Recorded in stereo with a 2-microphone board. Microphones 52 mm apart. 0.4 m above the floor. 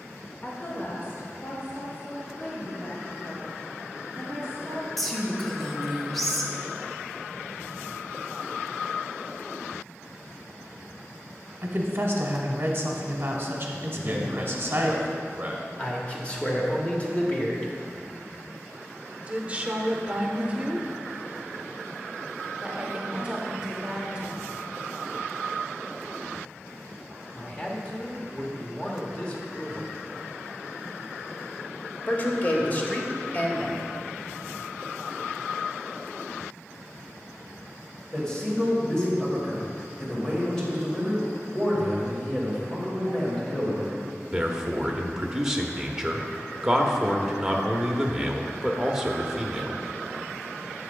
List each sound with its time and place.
0.4 s a woman speaking: 25° left (ahead or behind), 0.8 m; by 4.9 s 45° left (ahead or behind), 6.5 m
5.0 s a woman speaking: 5° left (ahead or behind), 1.5 m
11.6 s a woman speaking: 40° right (ahead or behind), 0.9 m
13.9 s a man speaking: 35° right (ahead or behind), 1.6 m
15.8 s a man speaking: 25° left (ahead or behind), 1.2 m
19.2 s a woman speaking: 25° right (ahead or behind), 0.8 m
22.6 s a woman speaking: 20° right (ahead or behind), 1.2 m
27.3 s a man speaking: 20° left (ahead or behind), 1.1 m
32.1 s a man speaking: 30° left (ahead or behind), 1.2 m
38.1 s a man speaking: 15° left (ahead or behind), 2 m
44.3 s a man speaking: 10° right (ahead or behind), 0.8 m